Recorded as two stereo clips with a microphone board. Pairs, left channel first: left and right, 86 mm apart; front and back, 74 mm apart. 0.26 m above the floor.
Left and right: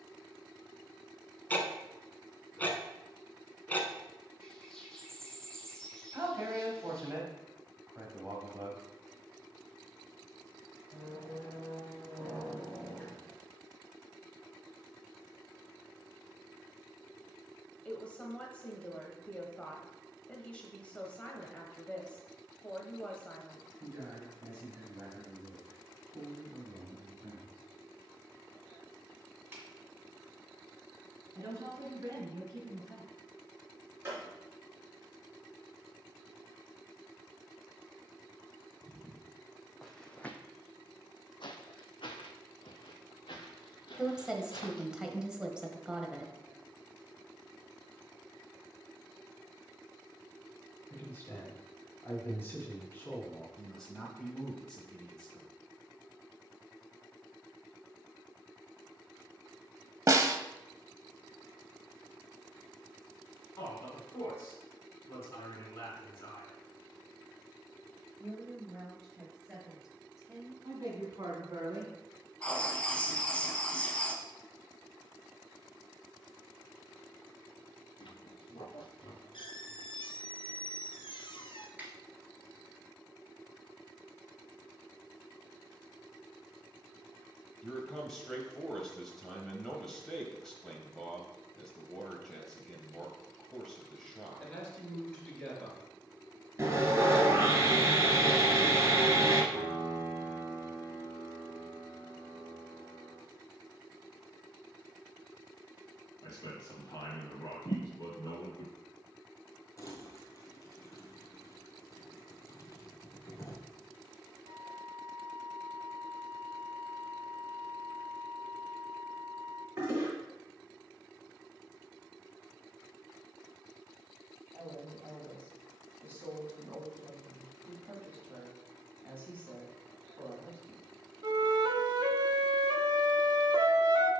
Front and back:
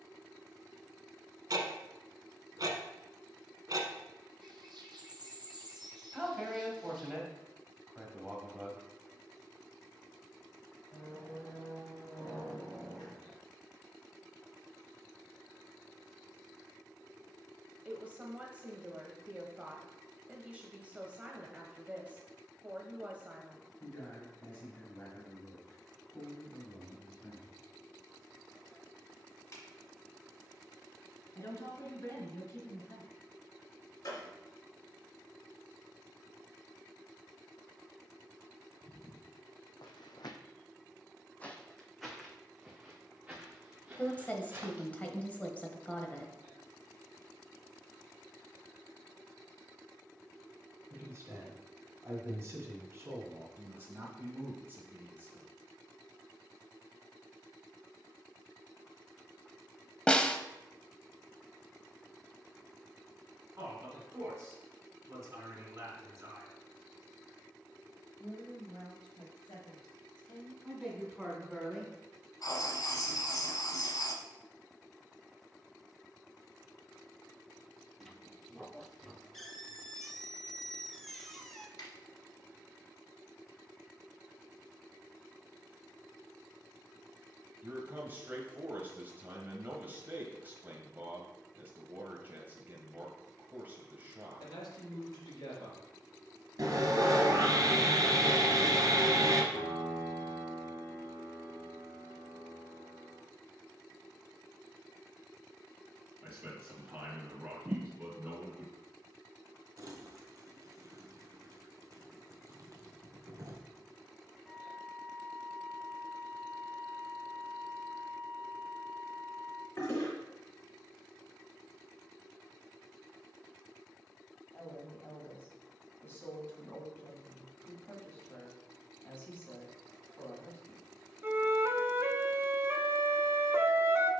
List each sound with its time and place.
1.5 s ticking: 160° left, 1.1 m
4.4 s a bird: 175° left, 1.8 m
6.1 s a man speaking: 110° right, 1.4 m
10.9 s a squeak: 20° left, 3 m
17.9 s a woman speaking: 140° left, 0.9 m
23.8 s a man speaking: 50° right, 2.0 m
29.5 s a snare drum: 35° right, 1.5 m
31.4 s a woman speaking: 40° right, 3 m
34.0 s a gunshot: 30° right, 3 m
38.8 s footsteps: 20° right, 1.3 m; by 44.9 s 115° left, 2.5 m
44.0 s a woman speaking: 25° right, 1.0 m
50.9 s a man speaking: 140° left, 2 m
53.6 s a man speaking: 165° left, 1.1 m
60.1 s a snare drum: 70° right, 0.5 m
63.6 s a man speaking: 135° left, 2 m
68.2 s a woman speaking: 5° right, 3.5 m
70.6 s a man speaking: 90° right, 1.6 m
72.4 s writing: 15° left, 1.0 m
78.0 s a squeak: 85° left, 0.8 m
81.8 s a snare drum: 20° right, 1.6 m
87.6 s a man speaking: 170° left, 1.0 m
94.4 s a man speaking: 5° left, 3.5 m
96.6 s sawing: 150° right, 1.6 m
99.5 s a piano: 20° left, 2.5 m
106.2 s a man speaking: 125° left, 2 m
107.7 s a thud: 125° left, 1.4 m
109.8 s crumpling: 140° left, 1.2 m
114.5 s a flute: 85° right, 0.6 m
119.8 s a toilet flushing: 35° right, 2.5 m
124.5 s a woman speaking: 40° right, 1.8 m
131.2 s a flute: 120° right, 0.5 m